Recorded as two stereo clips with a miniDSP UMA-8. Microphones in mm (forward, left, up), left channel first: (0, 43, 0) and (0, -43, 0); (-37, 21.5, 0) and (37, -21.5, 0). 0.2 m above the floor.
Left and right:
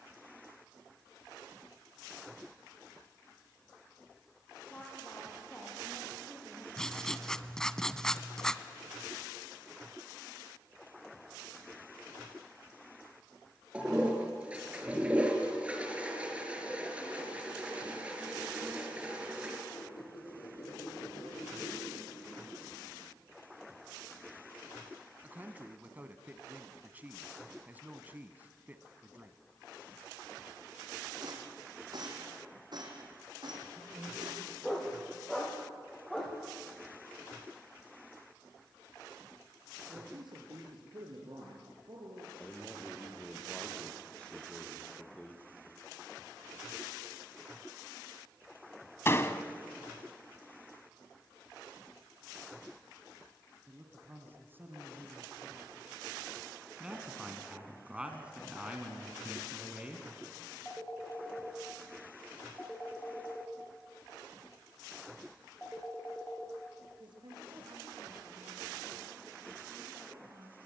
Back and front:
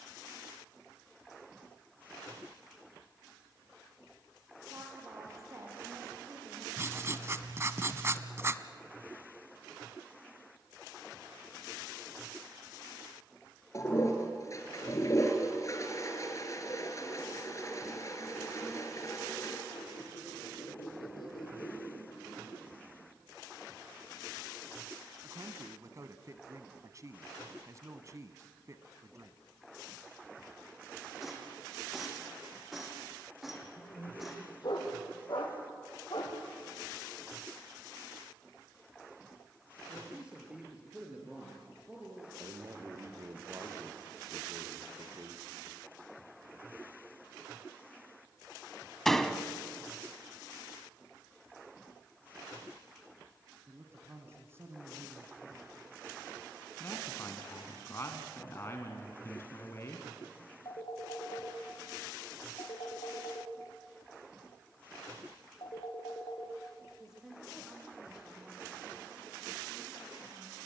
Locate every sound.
4.7 s a woman speaking: 20° left, 7 m
6.8 s writing: 10° left, 0.8 m
13.7 s a toilet flushing: 165° right, 3 m
19.7 s a squeak: 125° left, 7.5 m
25.2 s a man speaking: 30° right, 1.3 m
31.2 s a rattle: 115° right, 4 m
33.8 s a dog barking: 175° left, 5.5 m
39.9 s a man speaking: 105° right, 4 m
42.4 s a man speaking: 15° left, 4 m
49.0 s a door slam: 65° left, 1.1 m
53.7 s a man speaking: 50° right, 1.7 m
56.8 s a man speaking: 165° right, 2.5 m
60.6 s a phone ringing: 165° left, 4.5 m
67.0 s a woman speaking: 110° right, 8 m